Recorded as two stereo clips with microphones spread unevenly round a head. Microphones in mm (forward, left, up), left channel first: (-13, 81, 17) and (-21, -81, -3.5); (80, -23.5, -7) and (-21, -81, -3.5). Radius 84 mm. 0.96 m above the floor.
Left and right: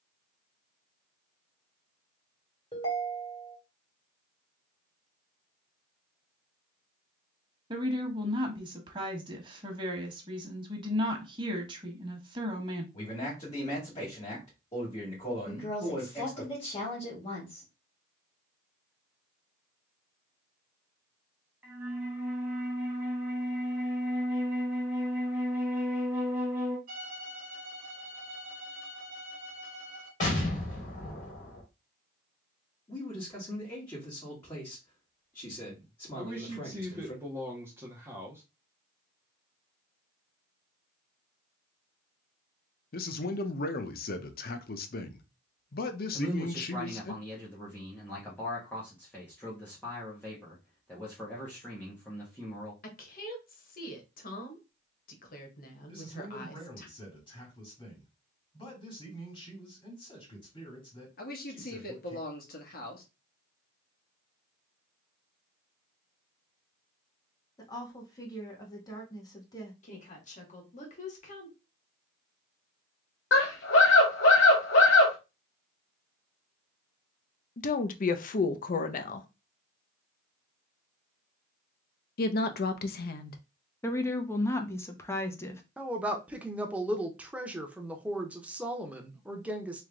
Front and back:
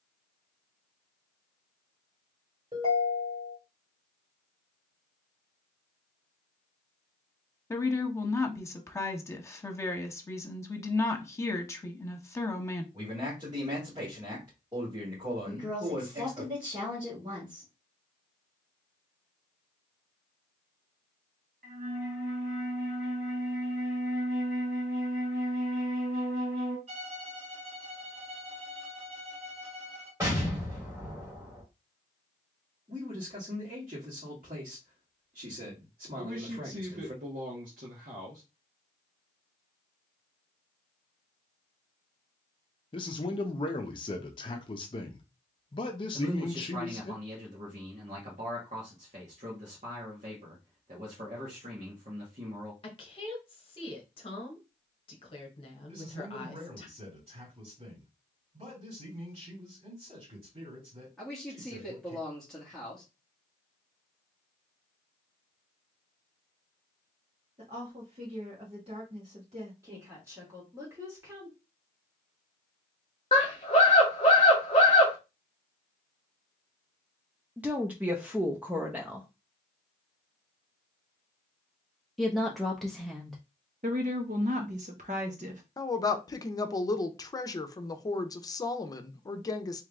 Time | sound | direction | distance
2.7 | a ringtone | 145° left | 2.5 m
7.7 | a woman speaking | 35° right | 1.1 m
12.9 | a man speaking | 145° left | 2.5 m
15.5 | a woman speaking | 145° left | 2 m
21.6 | a flute | 170° right | 1.4 m
26.9 | a violin | 125° right | 1.7 m
30.2 | an explosion | 135° left | 2.0 m
32.9 | a man speaking | 155° left | 2 m
36.1 | a man speaking | 165° right | 1.3 m
42.9 | a man speaking | 70° left | 0.7 m
46.1 | a man speaking | 170° left | 1.5 m
52.8 | a woman speaking | 60° left | 1.2 m
55.9 | a man speaking | 150° left | 2.5 m
61.2 | a man speaking | 115° left | 1.5 m
67.6 | a woman speaking | 155° left | 1.5 m
69.8 | a woman speaking | 135° left | 1.8 m
73.3 | a scream | 85° left | 1.0 m
77.6 | a woman speaking | 130° left | 0.6 m
82.2 | a woman speaking | 120° left | 0.7 m
83.8 | a woman speaking | 165° left | 0.8 m
85.8 | a woman speaking | 20° right | 0.7 m